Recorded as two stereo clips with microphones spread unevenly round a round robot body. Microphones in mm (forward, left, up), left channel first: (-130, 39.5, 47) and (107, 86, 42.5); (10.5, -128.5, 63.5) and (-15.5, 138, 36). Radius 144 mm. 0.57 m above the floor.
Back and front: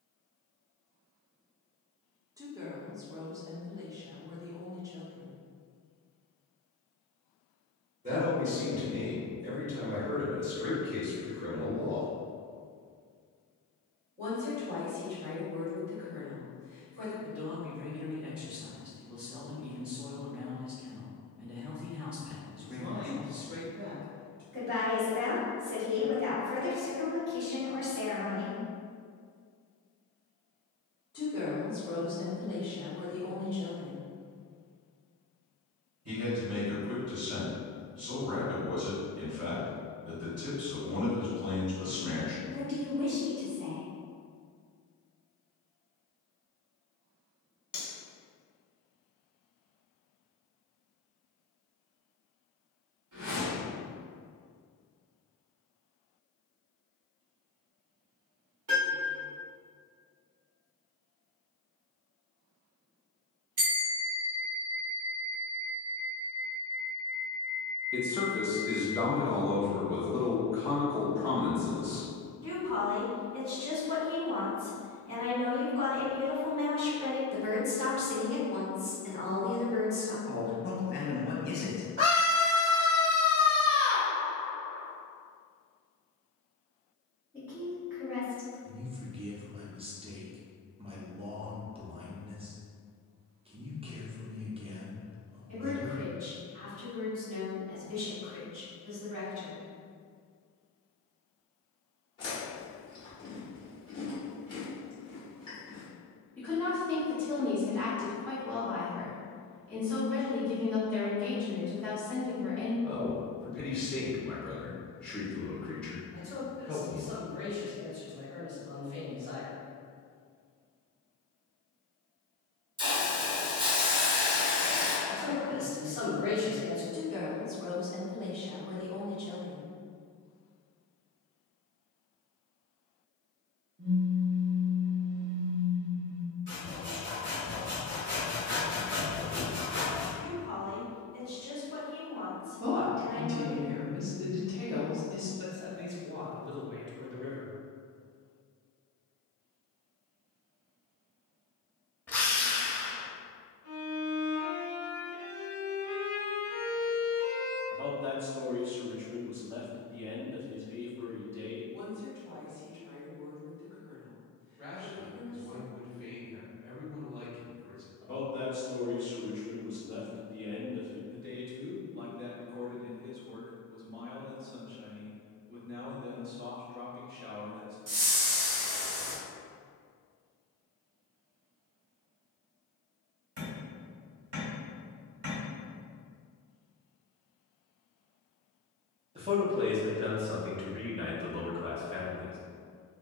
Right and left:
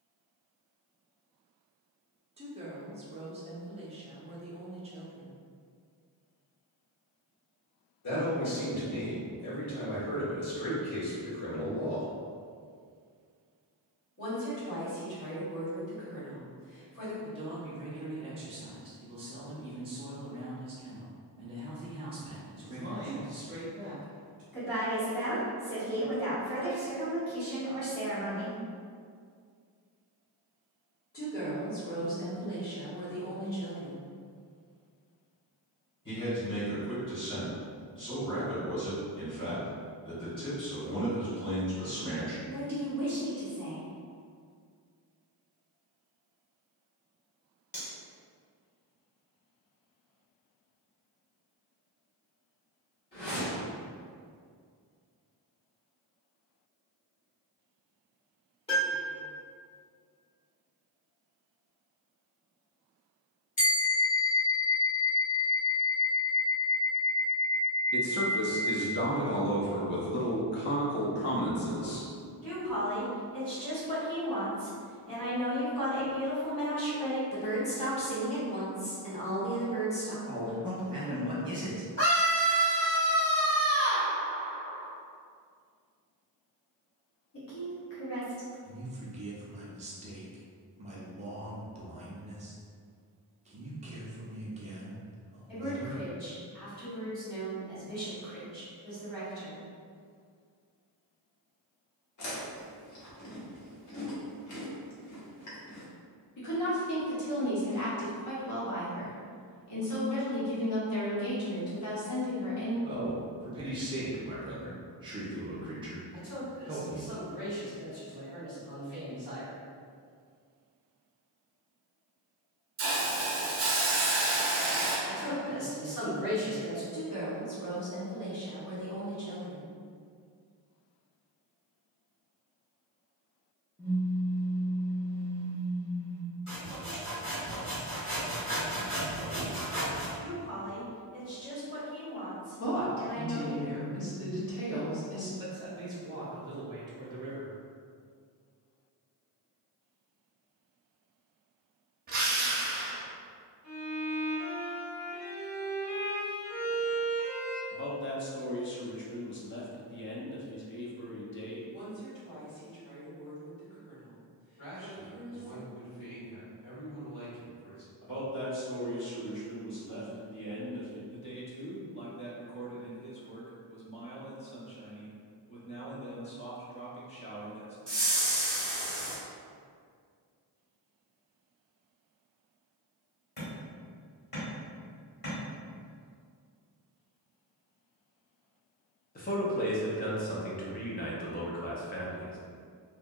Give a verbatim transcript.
Two girls, Rose and Felicia, were the only children. That always seemed to me, every time I heard of it, a straight case for the criminal law. Once or twice he tried a word with the colonel, for the... At dawn we regularly exercised. He will seldom even soil around his kennel, and a healthy house pet is fine, straight back. Goodbye, Isabel, said he without further circumlocution or ceremony. Two girls, Rose and Felicia, were the only children. He had to make a quick descent. So rapid was it, in fact, that the tips of one of his planes was smashed. What do you wish me to say? Its surface is dotted all over with little conical prominences. Do, Polly. It's just what he wants. And I know you've got a beautiful match ready. The bird stopped singing at once, and all the other birds stopped. Oh, look, madam, what is it? Ah! The king caressed it. Can you forgive my mistake, my long blindness? Can you care for me again? Edward Cridge, afterwards known as Bishop Cridge, was the rector. You could not think the Tilneys had acted quite well by her, in so readily giving up their engagement without sending her any... Oh, for pity's sake, my brother, shrieked the little creature. I took this in some gracious answer to my earnest and unfeigned desire. Some gracious answer. Two girls, Rose and Felicia, were the only children. Oh, Polly, it's just what he wants. But, continued Aramis, the details is let's at least walk a little way toward the river. Story Sir Richmond was left at the end of his Avebury day. Once or twice he tried a word with the colonel. Rashleigh was one of good favour. Everyone liked him for his... About that story Sir Richmond was left at the end of his... The day, too, like that recorded in his work, was mild and sunshiny, with now and then a soft dropping shower that... The photoplays have done something to reunite the lower class families.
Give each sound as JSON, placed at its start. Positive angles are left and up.
{"t": 2.4, "sound": "a woman speaking", "azimuth_deg": 75, "distance_m": 0.7}
{"t": 8.0, "sound": "a man speaking", "azimuth_deg": -50, "distance_m": 1.7}
{"t": 14.2, "sound": "a woman speaking", "azimuth_deg": -40, "distance_m": 1.8}
{"t": 17.2, "sound": "a man speaking", "azimuth_deg": 90, "distance_m": 0.6}
{"t": 22.6, "sound": "a man speaking", "azimuth_deg": 50, "distance_m": 0.9}
{"t": 24.5, "sound": "a woman speaking", "azimuth_deg": -30, "distance_m": 1.6}
{"t": 31.1, "sound": "a woman speaking", "azimuth_deg": -115, "distance_m": 1.1}
{"t": 36.0, "sound": "a man speaking", "azimuth_deg": -10, "distance_m": 2.0}
{"t": 42.5, "sound": "a woman speaking", "azimuth_deg": 35, "distance_m": 0.8}
{"t": 47.7, "sound": "cutlery clinking", "azimuth_deg": -150, "distance_m": 1.1}
{"t": 53.1, "sound": "a whoosh", "azimuth_deg": -25, "distance_m": 1.6}
{"t": 58.7, "sound": "a piano", "azimuth_deg": -10, "distance_m": 1.3}
{"t": 63.6, "sound": "a bell", "azimuth_deg": -20, "distance_m": 1.2}
{"t": 67.9, "sound": "a man speaking", "azimuth_deg": -95, "distance_m": 0.7}
{"t": 72.4, "sound": "a woman speaking", "azimuth_deg": -15, "distance_m": 1.9}
{"t": 77.3, "sound": "a woman speaking", "azimuth_deg": -140, "distance_m": 0.8}
{"t": 80.3, "sound": "a man speaking", "azimuth_deg": 160, "distance_m": 0.8}
{"t": 82.0, "sound": "a scream", "azimuth_deg": -20, "distance_m": 1.6}
{"t": 87.3, "sound": "a woman speaking", "azimuth_deg": -70, "distance_m": 1.0}
{"t": 88.7, "sound": "a man speaking", "azimuth_deg": 65, "distance_m": 0.7}
{"t": 95.5, "sound": "a woman speaking", "azimuth_deg": -10, "distance_m": 2.0}
{"t": 102.2, "sound": "chewing", "azimuth_deg": -95, "distance_m": 1.0}
{"t": 106.4, "sound": "a woman speaking", "azimuth_deg": -85, "distance_m": 1.1}
{"t": 112.8, "sound": "a man speaking", "azimuth_deg": 110, "distance_m": 0.6}
{"t": 116.1, "sound": "a man speaking", "azimuth_deg": -55, "distance_m": 1.9}
{"t": 122.8, "sound": "a hiss", "azimuth_deg": 80, "distance_m": 0.8}
{"t": 125.1, "sound": "a man speaking", "azimuth_deg": -95, "distance_m": 1.5}
{"t": 126.9, "sound": "a woman speaking", "azimuth_deg": -55, "distance_m": 1.6}
{"t": 133.8, "sound": "a pop", "azimuth_deg": 0, "distance_m": 0.7}
{"t": 136.5, "sound": "sawing", "azimuth_deg": -10, "distance_m": 1.9}
{"t": 140.2, "sound": "a woman speaking", "azimuth_deg": -140, "distance_m": 1.3}
{"t": 142.6, "sound": "a woman speaking", "azimuth_deg": -60, "distance_m": 0.9}
{"t": 145.4, "sound": "a man speaking", "azimuth_deg": 30, "distance_m": 0.9}
{"t": 152.1, "sound": "a drill", "azimuth_deg": 110, "distance_m": 0.7}
{"t": 153.6, "sound": "a violin", "azimuth_deg": -30, "distance_m": 1.6}
{"t": 157.7, "sound": "a man speaking", "azimuth_deg": -65, "distance_m": 0.6}
{"t": 161.7, "sound": "a woman speaking", "azimuth_deg": -65, "distance_m": 1.8}
{"t": 164.6, "sound": "a man speaking", "azimuth_deg": -60, "distance_m": 1.8}
{"t": 168.0, "sound": "a man speaking", "azimuth_deg": -90, "distance_m": 1.1}
{"t": 171.1, "sound": "a man speaking", "azimuth_deg": -20, "distance_m": 0.7}
{"t": 177.9, "sound": "a whoosh", "azimuth_deg": 0, "distance_m": 0.8}
{"t": 183.4, "sound": "hammering", "azimuth_deg": -25, "distance_m": 1.7}
{"t": 189.2, "sound": "a man speaking", "azimuth_deg": -35, "distance_m": 0.6}